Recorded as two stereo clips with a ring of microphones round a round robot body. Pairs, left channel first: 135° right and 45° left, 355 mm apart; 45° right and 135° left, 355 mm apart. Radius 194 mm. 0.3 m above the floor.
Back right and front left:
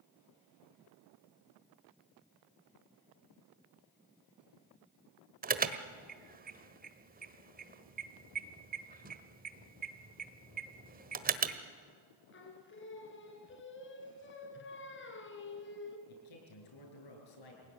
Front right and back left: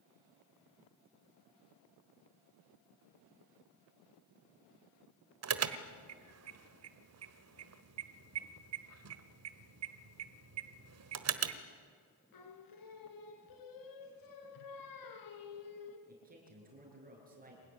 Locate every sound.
5.4 s an alarm: 105° left, 1.5 m
12.3 s singing: 75° right, 3 m
16.1 s a man speaking: 160° right, 7.5 m